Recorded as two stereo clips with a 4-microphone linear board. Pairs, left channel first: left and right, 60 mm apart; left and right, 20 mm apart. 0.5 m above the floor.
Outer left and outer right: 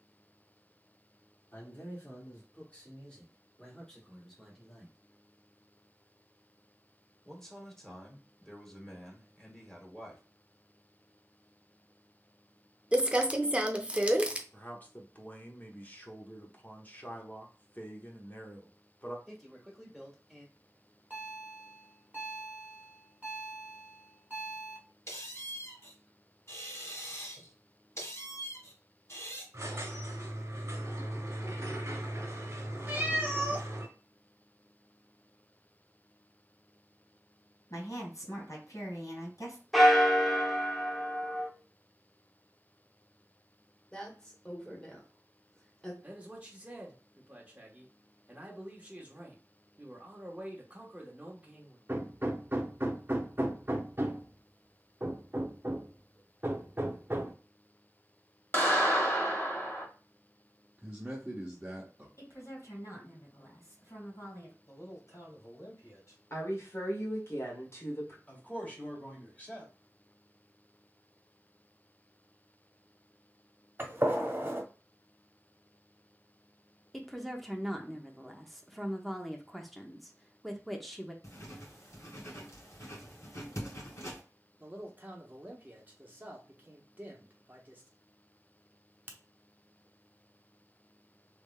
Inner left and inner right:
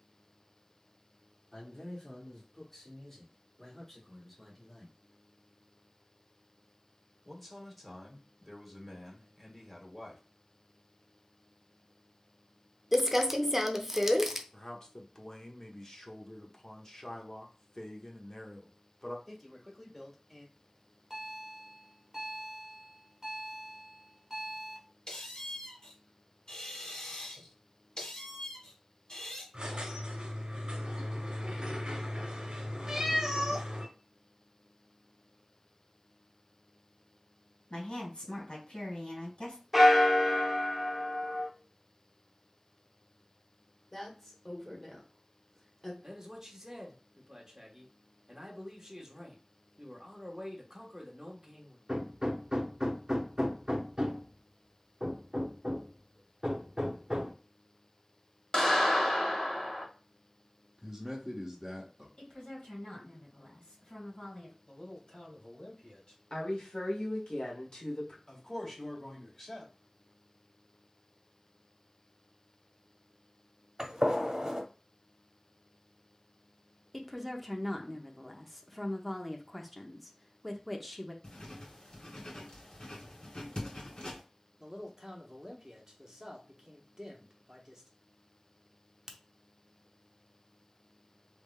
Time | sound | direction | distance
1.5 | a man speaking | 35° left (ahead or behind) | 1.5 m
7.2 | a man speaking | 10° left (ahead or behind) | 1.5 m
12.9 | crumpling | 20° right (ahead or behind) | 0.5 m
14.5 | a man speaking | 30° left (ahead or behind) | 0.9 m
19.3 | a man speaking | 5° left (ahead or behind) | 1.5 m
20.6 | a bell | 25° right (ahead or behind) | 1.4 m
25.1 | a squeak | 50° left (ahead or behind) | 1.8 m
29.5 | a squeak | 55° right (ahead or behind) | 1.3 m
32.9 | a cat meowing | 30° right (ahead or behind) | 1.0 m
37.7 | a woman speaking | 70° left (ahead or behind) | 2.5 m
39.7 | a bell | centre (ahead or behind) | 0.8 m
43.9 | a woman speaking | 15° left (ahead or behind) | 1.5 m
46.0 | a man speaking | 20° right (ahead or behind) | 1.1 m
51.9 | hammering | 35° right (ahead or behind) | 0.9 m
58.5 | a clap | 40° left (ahead or behind) | 1.8 m
60.8 | a man speaking | 20° right (ahead or behind) | 0.7 m
62.2 | a woman speaking | 60° left (ahead or behind) | 2.5 m
64.7 | a man speaking | 65° left (ahead or behind) | 2.5 m
66.3 | a woman speaking | 50° left (ahead or behind) | 1.6 m
68.3 | a man speaking | 25° left (ahead or behind) | 1.9 m
73.8 | a gunshot | 35° right (ahead or behind) | 0.9 m
76.9 | a woman speaking | centre (ahead or behind) | 0.6 m
81.2 | writing | 60° left (ahead or behind) | 1.7 m
84.6 | a man speaking | 30° right (ahead or behind) | 1.0 m
89.1 | a finger snap | 35° right (ahead or behind) | 0.8 m